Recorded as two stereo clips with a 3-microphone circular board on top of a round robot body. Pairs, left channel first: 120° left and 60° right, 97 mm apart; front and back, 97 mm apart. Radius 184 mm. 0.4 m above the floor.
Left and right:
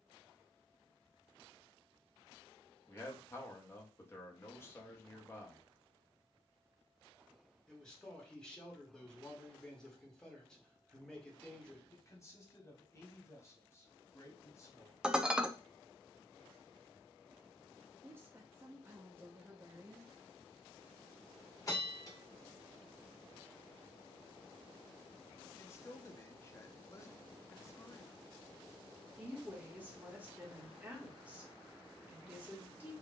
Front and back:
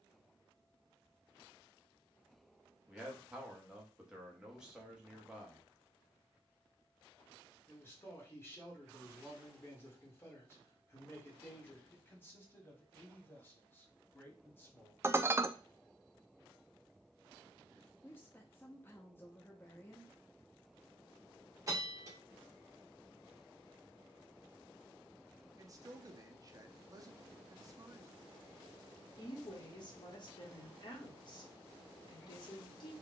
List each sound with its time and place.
2.9 s a man speaking: 105° left, 1.2 m
7.7 s a man speaking: 40° left, 1.6 m
11.9 s a man speaking: 65° left, 1.4 m
15.0 s dishes clattering: 135° right, 0.5 m
18.0 s a woman speaking: 35° right, 0.8 m
21.7 s a bell: 145° left, 1.7 m
25.6 s a man speaking: 160° left, 0.9 m
29.2 s a woman speaking: 10° left, 1.5 m